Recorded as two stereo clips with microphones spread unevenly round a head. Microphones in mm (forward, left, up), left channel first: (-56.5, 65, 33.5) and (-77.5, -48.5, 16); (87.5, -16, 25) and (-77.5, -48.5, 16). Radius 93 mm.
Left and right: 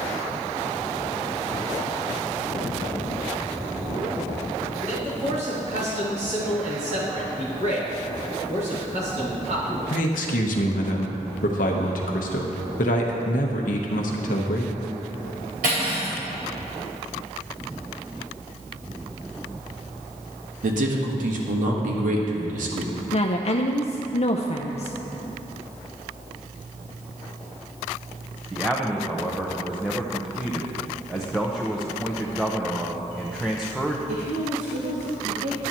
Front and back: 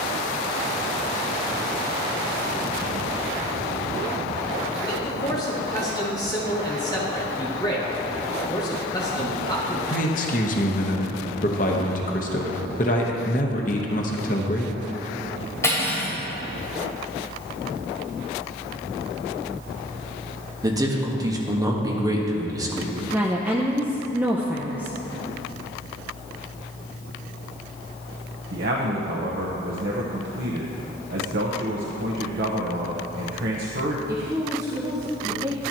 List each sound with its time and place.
4.8 s a man speaking: 55° right, 3 m
9.9 s a man speaking: 60° left, 1.1 m
15.6 s cutlery clinking: 65° right, 4 m
20.6 s a man speaking: 100° right, 1.5 m
23.1 s a woman speaking: 110° left, 0.5 m
28.5 s a man speaking: straight behind, 1.0 m
34.1 s a woman speaking: 100° right, 1.1 m